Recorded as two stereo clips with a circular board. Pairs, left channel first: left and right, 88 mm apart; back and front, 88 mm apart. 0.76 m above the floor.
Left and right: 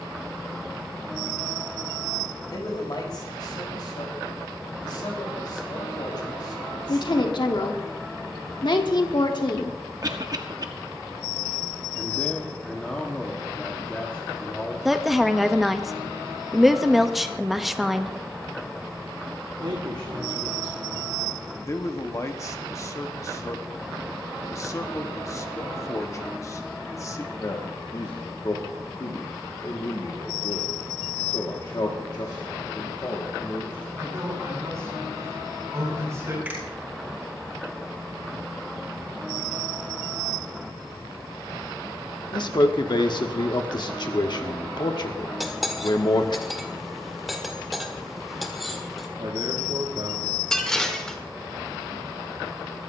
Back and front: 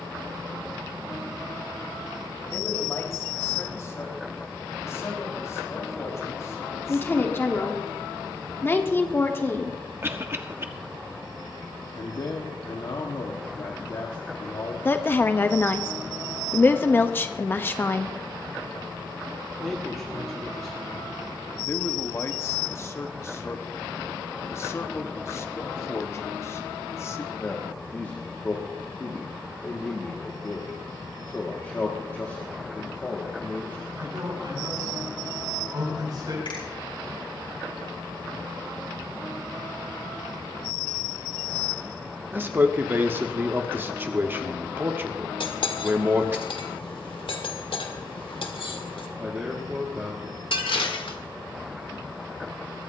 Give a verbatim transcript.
Lieutenant General. nineteen fourteen. And then we now know that that's all. Soak the herring overnight. Remove the milch and mash fine. There were the lights of a certain circle. The circle of split fortunes. Now, these books truly a union of good. So I shall be justified in calling them yours. I know I must be overconsidered. I spoke evasively of the situation in Portugal, where more... I therefore found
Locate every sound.
2.5 s a man speaking: 125° left, 4 m
6.9 s a woman speaking: 115° left, 1.4 m
10.0 s a cough: 60° right, 1.4 m
11.9 s a man speaking: 160° left, 1.5 m
14.8 s a woman speaking: 175° right, 0.8 m
19.6 s a man speaking: 90° right, 2 m
21.6 s a man speaking: 130° left, 1.2 m
27.4 s a man speaking: 120° left, 1.8 m
34.0 s a man speaking: 35° right, 6.5 m
36.5 s a finger snap: 165° right, 7.5 m
42.3 s a man speaking: 65° left, 1.3 m
45.4 s cutlery clinking: straight behind, 1.6 m
49.2 s a man speaking: 70° right, 1.9 m
50.5 s dishes clattering: 175° left, 1.5 m